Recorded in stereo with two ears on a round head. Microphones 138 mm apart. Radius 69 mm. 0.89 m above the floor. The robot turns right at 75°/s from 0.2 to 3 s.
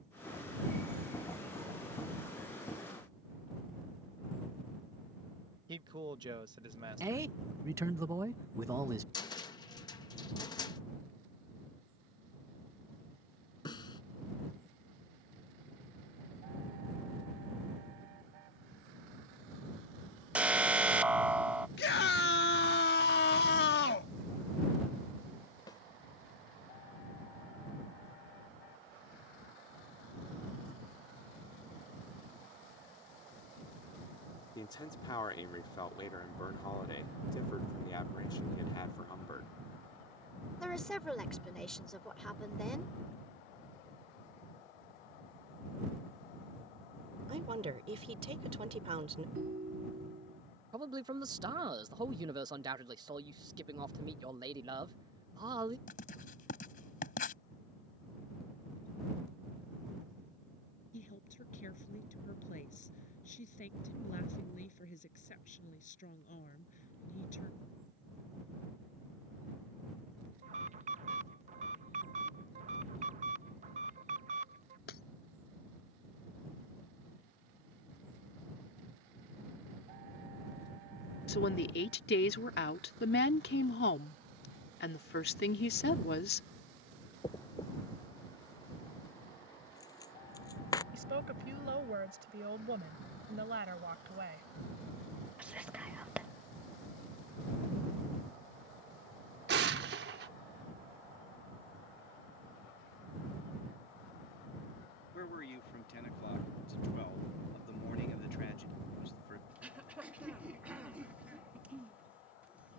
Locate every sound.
5.7 s a man speaking: 30° right (ahead or behind)
7.0 s a man speaking: 20° right (ahead or behind)
9.1 s a cupboard door: 25° left (ahead or behind)
13.7 s a snare drum: 30° left (ahead or behind)
20.4 s an alarm: 10° right (ahead or behind)
21.8 s a scream: 75° left (ahead or behind)
25.7 s a snare drum: 25° left (ahead or behind)
34.5 s a man speaking: 25° left (ahead or behind)
40.6 s a woman speaking: 5° left (ahead or behind)
47.3 s a woman speaking: 40° right (ahead or behind)
49.4 s a ringtone: 60° right (ahead or behind)
50.7 s a man speaking: 25° right (ahead or behind)
55.9 s writing: 55° left (ahead or behind)
60.9 s a woman speaking: 50° left (ahead or behind)
70.4 s an alarm: 45° right (ahead or behind)
74.9 s breaking glass: 70° left (ahead or behind)
81.3 s a woman speaking: 75° left (ahead or behind)
87.2 s a dropped coin: 25° left (ahead or behind)
90.9 s a woman speaking: 75° right (ahead or behind)
95.4 s whispering: 10° right (ahead or behind)
99.5 s an explosion: 80° right
105.1 s a man speaking: 70° left (ahead or behind)
109.5 s throat clearing: 10° right (ahead or behind)